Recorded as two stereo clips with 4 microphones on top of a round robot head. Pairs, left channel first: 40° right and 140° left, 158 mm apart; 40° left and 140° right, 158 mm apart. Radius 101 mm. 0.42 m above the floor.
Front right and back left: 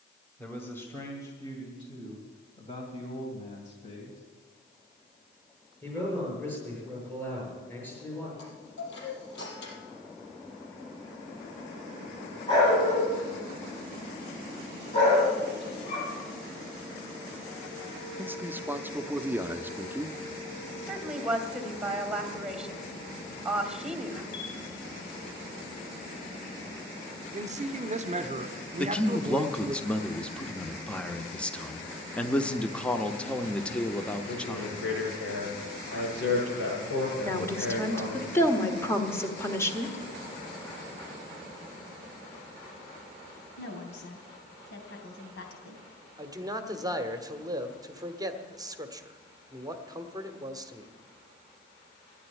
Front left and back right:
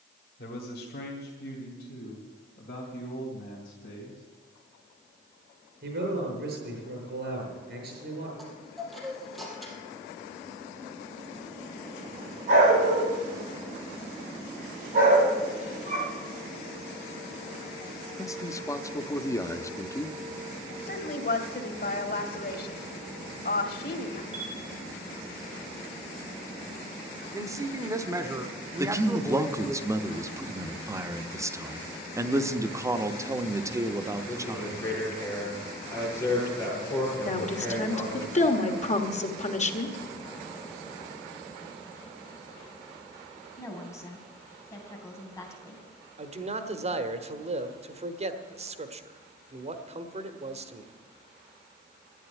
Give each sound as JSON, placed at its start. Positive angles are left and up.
{"t": 0.4, "sound": "a man speaking", "azimuth_deg": 40, "distance_m": 2.0}
{"t": 5.8, "sound": "a man speaking", "azimuth_deg": -115, "distance_m": 7.0}
{"t": 8.4, "sound": "a chime", "azimuth_deg": -50, "distance_m": 3.0}
{"t": 12.5, "sound": "a dog barking", "azimuth_deg": -100, "distance_m": 7.5}
{"t": 18.2, "sound": "a man speaking", "azimuth_deg": 80, "distance_m": 0.8}
{"t": 20.7, "sound": "a woman speaking", "azimuth_deg": 60, "distance_m": 2.0}
{"t": 24.3, "sound": "a chime", "azimuth_deg": -60, "distance_m": 7.5}
{"t": 27.3, "sound": "a man speaking", "azimuth_deg": 155, "distance_m": 1.1}
{"t": 28.8, "sound": "a man speaking", "azimuth_deg": -110, "distance_m": 0.9}
{"t": 34.3, "sound": "a man speaking", "azimuth_deg": -35, "distance_m": 7.5}
{"t": 37.2, "sound": "a woman speaking", "azimuth_deg": 30, "distance_m": 1.7}
{"t": 43.6, "sound": "a woman speaking", "azimuth_deg": -35, "distance_m": 3.0}
{"t": 46.2, "sound": "a man speaking", "azimuth_deg": -160, "distance_m": 1.2}